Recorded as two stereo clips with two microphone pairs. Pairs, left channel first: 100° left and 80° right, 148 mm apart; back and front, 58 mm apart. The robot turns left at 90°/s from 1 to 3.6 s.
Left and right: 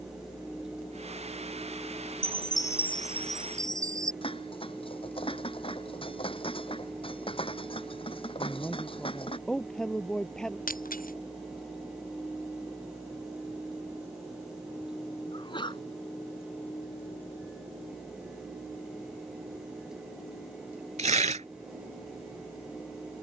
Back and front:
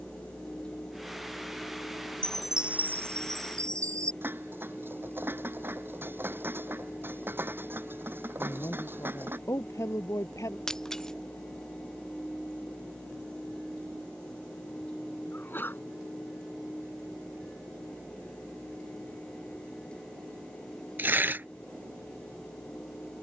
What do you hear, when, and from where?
2.2 s a chime: 110° left; by 4.1 s 15° right
4.2 s dishes clattering: 50° left
8.4 s a woman speaking: 175° right
10.7 s breaking glass: 100° left
15.3 s a sneeze: 145° left
21.0 s tearing paper: 50° right